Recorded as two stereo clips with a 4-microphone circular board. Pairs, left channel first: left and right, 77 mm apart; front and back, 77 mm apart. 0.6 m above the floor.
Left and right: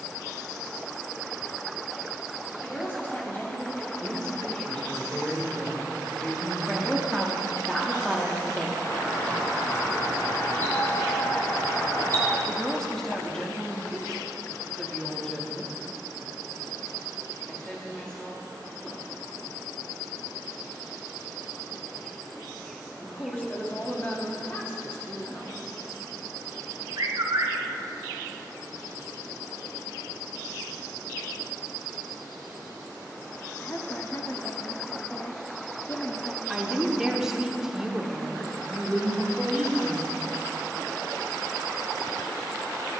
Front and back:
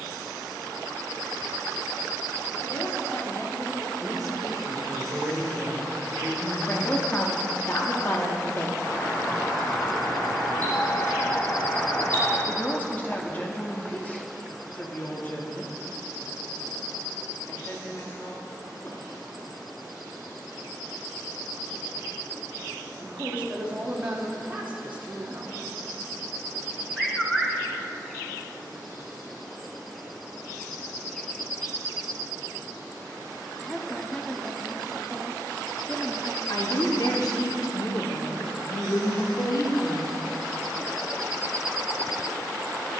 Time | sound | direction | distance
2.6 | a woman speaking | 40° left | 1.6 m
4.0 | a woman speaking | 165° left | 1.5 m
6.7 | a woman speaking | 10° left | 0.8 m
8.8 | a doorbell | 50° left | 2.5 m
12.5 | a woman speaking | 20° left | 0.7 m
17.5 | a woman speaking | 25° left | 1.0 m
23.0 | a man speaking | 125° left | 0.9 m
27.0 | a bird | 80° right | 1.2 m
33.6 | a woman speaking | 75° left | 0.7 m
36.5 | a woman speaking | 5° right | 1.1 m